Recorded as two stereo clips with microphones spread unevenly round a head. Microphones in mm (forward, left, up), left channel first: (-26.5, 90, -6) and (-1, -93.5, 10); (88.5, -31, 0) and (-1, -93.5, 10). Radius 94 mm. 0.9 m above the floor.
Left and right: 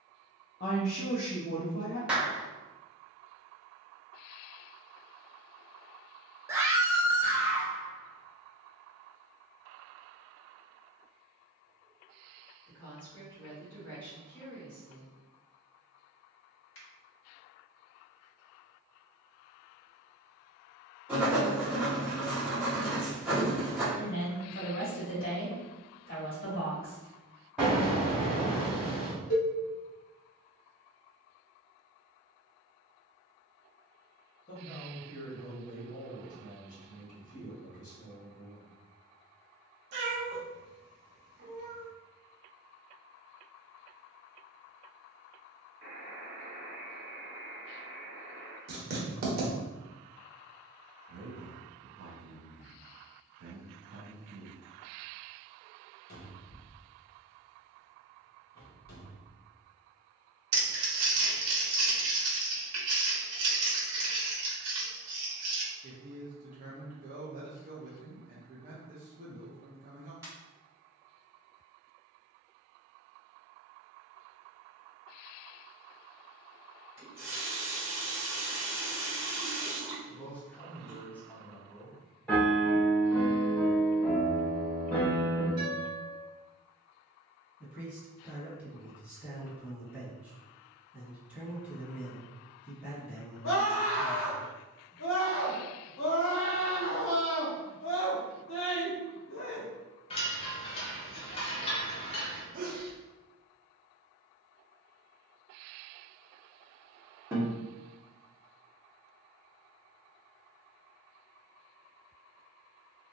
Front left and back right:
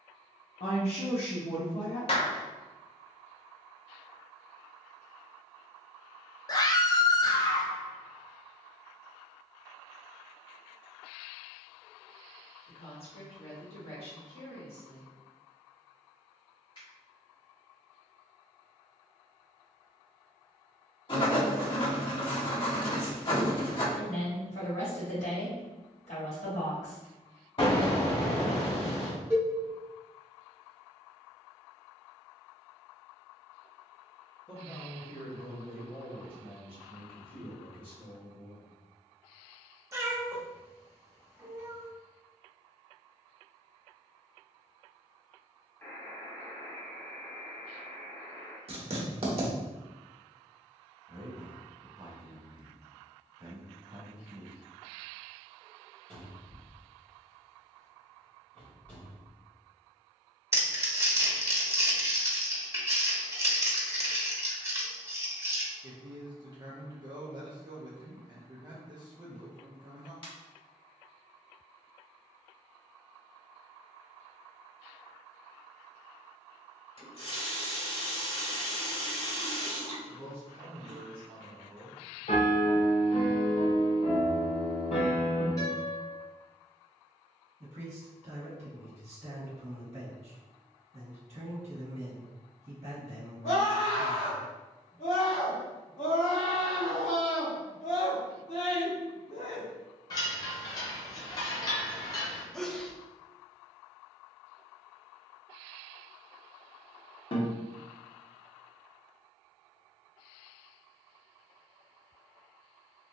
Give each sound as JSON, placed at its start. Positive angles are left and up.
{"t": 0.6, "sound": "a woman speaking", "azimuth_deg": 50, "distance_m": 0.8}
{"t": 2.1, "sound": "a clap", "azimuth_deg": 5, "distance_m": 0.7}
{"t": 6.5, "sound": "a scream", "azimuth_deg": -5, "distance_m": 0.8}
{"t": 12.7, "sound": "a woman speaking", "azimuth_deg": 20, "distance_m": 1.6}
{"t": 16.8, "sound": "a finger snap", "azimuth_deg": 95, "distance_m": 0.8}
{"t": 21.1, "sound": "writing", "azimuth_deg": 0, "distance_m": 1.7}
{"t": 23.9, "sound": "a woman speaking", "azimuth_deg": 55, "distance_m": 1.9}
{"t": 27.6, "sound": "an explosion", "azimuth_deg": 0, "distance_m": 1.7}
{"t": 29.3, "sound": "a cowbell", "azimuth_deg": 140, "distance_m": 1.3}
{"t": 34.5, "sound": "a man speaking", "azimuth_deg": 65, "distance_m": 1.5}
{"t": 39.9, "sound": "a cat meowing", "azimuth_deg": -85, "distance_m": 0.9}
{"t": 45.8, "sound": "a buzzer", "azimuth_deg": -35, "distance_m": 1.3}
{"t": 48.7, "sound": "writing", "azimuth_deg": -115, "distance_m": 1.0}
{"t": 51.1, "sound": "a man speaking", "azimuth_deg": -100, "distance_m": 1.5}
{"t": 56.1, "sound": "a cupboard door", "azimuth_deg": 110, "distance_m": 1.1}
{"t": 60.5, "sound": "crumpling", "azimuth_deg": -80, "distance_m": 1.1}
{"t": 65.8, "sound": "a man speaking", "azimuth_deg": -105, "distance_m": 0.7}
{"t": 70.2, "sound": "a ringtone", "azimuth_deg": -10, "distance_m": 1.3}
{"t": 77.0, "sound": "a running tap", "azimuth_deg": -5, "distance_m": 1.8}
{"t": 80.1, "sound": "a man speaking", "azimuth_deg": 170, "distance_m": 1.0}
{"t": 82.3, "sound": "a piano", "azimuth_deg": 15, "distance_m": 1.0}
{"t": 85.6, "sound": "a guitar", "azimuth_deg": -15, "distance_m": 1.2}
{"t": 87.6, "sound": "a man speaking", "azimuth_deg": -175, "distance_m": 1.3}
{"t": 93.4, "sound": "a scream", "azimuth_deg": 75, "distance_m": 1.3}
{"t": 100.1, "sound": "a chime", "azimuth_deg": 55, "distance_m": 0.6}
{"t": 102.5, "sound": "a sneeze", "azimuth_deg": -45, "distance_m": 0.7}
{"t": 107.3, "sound": "a guitar", "azimuth_deg": 0, "distance_m": 1.3}